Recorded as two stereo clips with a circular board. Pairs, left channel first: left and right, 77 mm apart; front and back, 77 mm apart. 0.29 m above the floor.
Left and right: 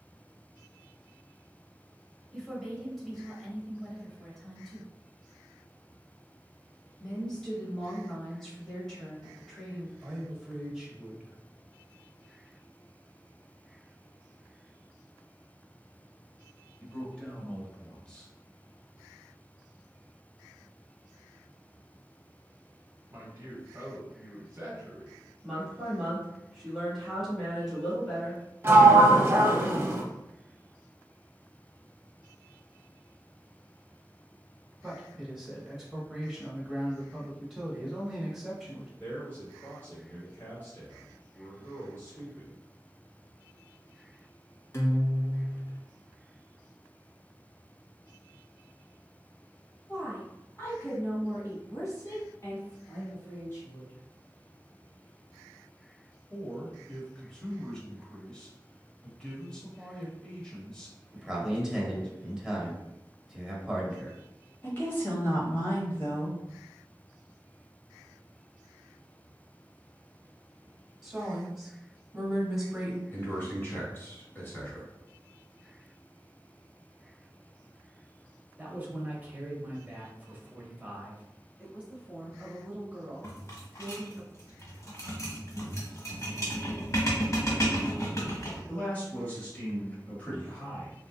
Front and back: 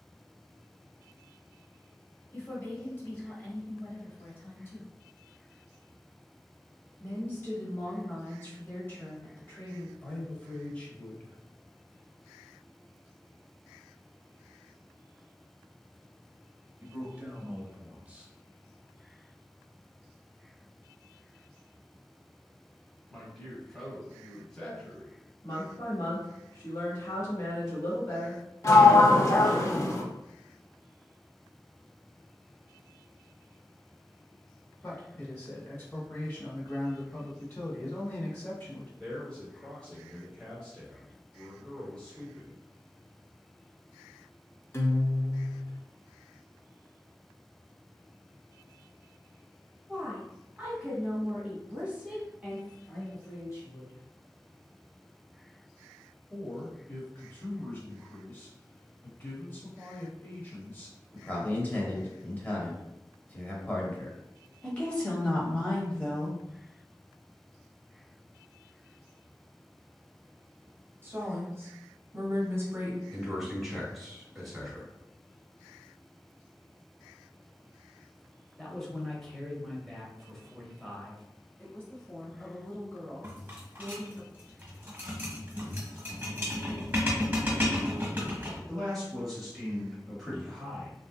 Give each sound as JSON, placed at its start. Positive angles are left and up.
{"t": 2.3, "sound": "a woman speaking", "azimuth_deg": 5, "distance_m": 1.2}
{"t": 7.0, "sound": "a woman speaking", "azimuth_deg": 10, "distance_m": 1.6}
{"t": 10.0, "sound": "a man speaking", "azimuth_deg": -25, "distance_m": 0.9}
{"t": 16.8, "sound": "a man speaking", "azimuth_deg": 150, "distance_m": 0.9}
{"t": 23.1, "sound": "a man speaking", "azimuth_deg": -75, "distance_m": 1.1}
{"t": 25.4, "sound": "a woman speaking", "azimuth_deg": 0, "distance_m": 1.5}
{"t": 28.6, "sound": "a sliding door", "azimuth_deg": -40, "distance_m": 0.5}
{"t": 34.8, "sound": "a man speaking", "azimuth_deg": -10, "distance_m": 1.3}
{"t": 39.0, "sound": "a man speaking", "azimuth_deg": 65, "distance_m": 1.1}
{"t": 44.7, "sound": "a guitar", "azimuth_deg": 50, "distance_m": 0.7}
{"t": 49.9, "sound": "a woman speaking", "azimuth_deg": 110, "distance_m": 1.8}
{"t": 52.9, "sound": "a man speaking", "azimuth_deg": 45, "distance_m": 1.8}
{"t": 56.3, "sound": "a man speaking", "azimuth_deg": 20, "distance_m": 1.0}
{"t": 61.1, "sound": "a man speaking", "azimuth_deg": -20, "distance_m": 0.9}
{"t": 64.6, "sound": "a woman speaking", "azimuth_deg": 65, "distance_m": 1.2}
{"t": 71.0, "sound": "a woman speaking", "azimuth_deg": -165, "distance_m": 1.4}
{"t": 73.1, "sound": "a man speaking", "azimuth_deg": 90, "distance_m": 1.4}
{"t": 78.6, "sound": "a man speaking", "azimuth_deg": -80, "distance_m": 0.9}
{"t": 81.6, "sound": "a woman speaking", "azimuth_deg": -30, "distance_m": 1.3}
{"t": 83.2, "sound": "a rattle", "azimuth_deg": 125, "distance_m": 1.3}
{"t": 88.7, "sound": "a man speaking", "azimuth_deg": 90, "distance_m": 1.2}